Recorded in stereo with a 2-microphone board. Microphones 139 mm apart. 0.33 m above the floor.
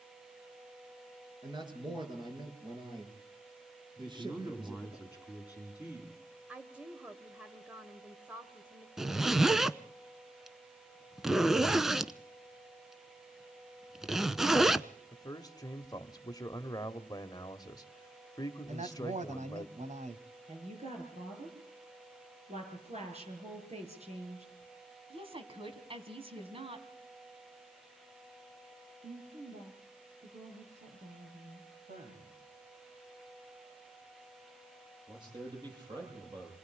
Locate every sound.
1.4 s a man speaking: 35° right (ahead or behind), 5.5 m
4.0 s a man speaking: 10° right (ahead or behind), 3.5 m
6.5 s a woman speaking: 10° right (ahead or behind), 1.4 m
9.0 s a zipper: 5° right (ahead or behind), 0.7 m
15.1 s a man speaking: 30° left (ahead or behind), 1.5 m
18.7 s a man speaking: 60° right (ahead or behind), 1.8 m
20.5 s a woman speaking: 50° right (ahead or behind), 7 m
25.1 s a woman speaking: 40° right (ahead or behind), 3 m
29.0 s a woman speaking: 55° right (ahead or behind), 7 m
31.9 s a man speaking: 75° right (ahead or behind), 10 m
35.1 s a man speaking: 30° right (ahead or behind), 9.5 m